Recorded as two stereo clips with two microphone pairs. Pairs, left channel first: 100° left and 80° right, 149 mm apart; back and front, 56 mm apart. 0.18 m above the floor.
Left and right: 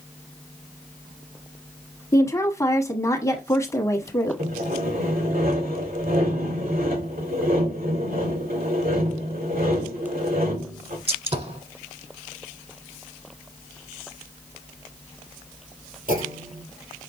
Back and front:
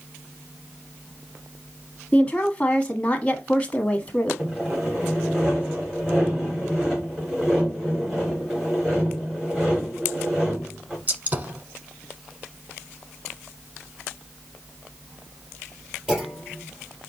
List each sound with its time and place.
2.1 s a woman speaking: 145° left, 1.1 m
4.4 s sawing: 80° right, 4 m
11.1 s a gunshot: 45° right, 1.1 m
16.1 s a clunk: 80° right, 4 m